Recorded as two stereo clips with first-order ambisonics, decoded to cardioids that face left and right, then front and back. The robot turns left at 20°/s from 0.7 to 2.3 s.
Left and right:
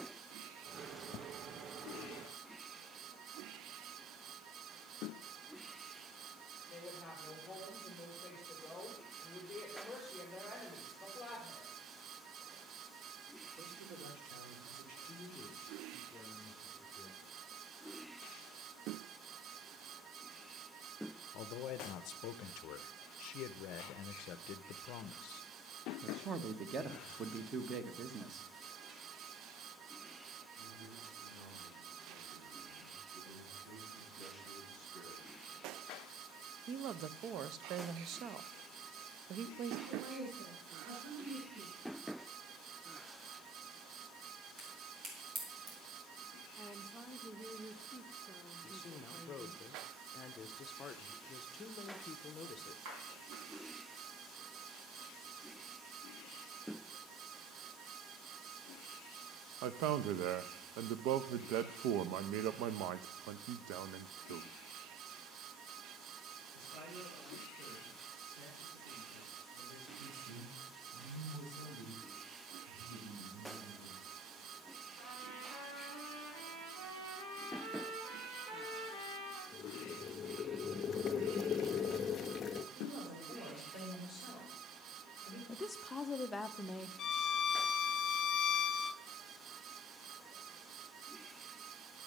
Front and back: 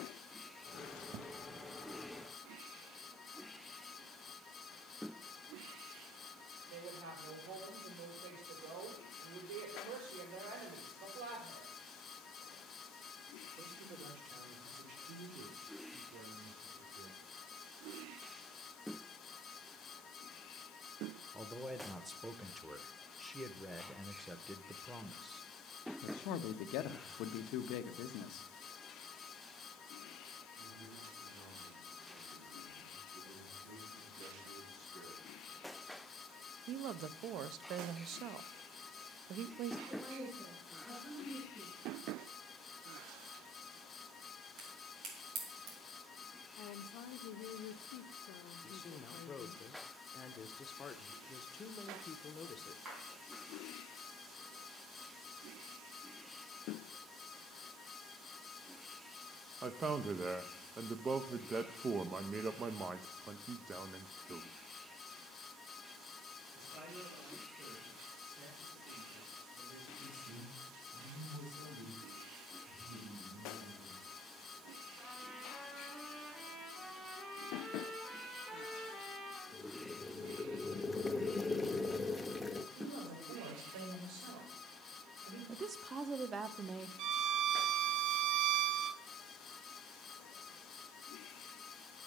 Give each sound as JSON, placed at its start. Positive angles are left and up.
{"t": 1.1, "sound": "an explosion", "azimuth_deg": 140, "distance_m": 0.7}
{"t": 6.7, "sound": "a woman speaking", "azimuth_deg": 160, "distance_m": 5.0}
{"t": 13.6, "sound": "a man speaking", "azimuth_deg": -135, "distance_m": 3.0}
{"t": 15.1, "sound": "a man speaking", "azimuth_deg": 160, "distance_m": 3.5}
{"t": 21.3, "sound": "a man speaking", "azimuth_deg": 95, "distance_m": 0.5}
{"t": 26.0, "sound": "a man speaking", "azimuth_deg": -25, "distance_m": 0.9}
{"t": 30.6, "sound": "a man speaking", "azimuth_deg": -130, "distance_m": 8.5}
{"t": 36.7, "sound": "a woman speaking", "azimuth_deg": -135, "distance_m": 0.5}
{"t": 39.9, "sound": "a woman speaking", "azimuth_deg": -90, "distance_m": 6.5}
{"t": 44.6, "sound": "a crack", "azimuth_deg": -155, "distance_m": 4.5}
{"t": 46.6, "sound": "a woman speaking", "azimuth_deg": 5, "distance_m": 0.7}
{"t": 48.6, "sound": "a woman speaking", "azimuth_deg": 50, "distance_m": 0.6}
{"t": 52.9, "sound": "a clap", "azimuth_deg": -120, "distance_m": 6.5}
{"t": 59.6, "sound": "a man speaking", "azimuth_deg": -110, "distance_m": 0.5}
{"t": 66.5, "sound": "a man speaking", "azimuth_deg": -105, "distance_m": 8.5}
{"t": 70.0, "sound": "a man speaking", "azimuth_deg": -135, "distance_m": 7.0}
{"t": 75.0, "sound": "a trumpet", "azimuth_deg": -100, "distance_m": 6.0}
{"t": 79.5, "sound": "boiling", "azimuth_deg": 75, "distance_m": 0.6}
{"t": 82.8, "sound": "a woman speaking", "azimuth_deg": -165, "distance_m": 4.5}
{"t": 85.5, "sound": "a woman speaking", "azimuth_deg": 155, "distance_m": 0.5}
{"t": 87.0, "sound": "a violin", "azimuth_deg": 145, "distance_m": 0.5}